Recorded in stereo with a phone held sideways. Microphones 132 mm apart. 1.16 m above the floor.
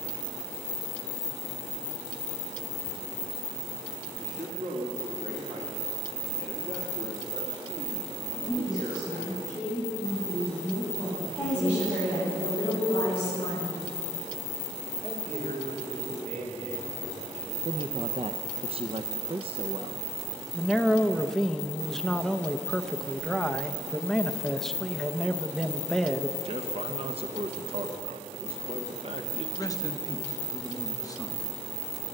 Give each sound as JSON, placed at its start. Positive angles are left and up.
{"t": 2.8, "sound": "a squeak", "side_deg": -60, "distance_m": 7.5}
{"t": 4.2, "sound": "a man speaking", "side_deg": -80, "distance_m": 2.5}
{"t": 8.4, "sound": "a woman speaking", "side_deg": 25, "distance_m": 6.5}
{"t": 11.3, "sound": "a woman speaking", "side_deg": -5, "distance_m": 7.5}
{"t": 15.0, "sound": "a man speaking", "side_deg": -65, "distance_m": 5.0}
{"t": 17.6, "sound": "a man speaking", "side_deg": -45, "distance_m": 0.5}
{"t": 20.5, "sound": "a man speaking", "side_deg": 5, "distance_m": 0.7}
{"t": 26.4, "sound": "a man speaking", "side_deg": -50, "distance_m": 1.2}
{"t": 29.6, "sound": "a man speaking", "side_deg": 25, "distance_m": 1.3}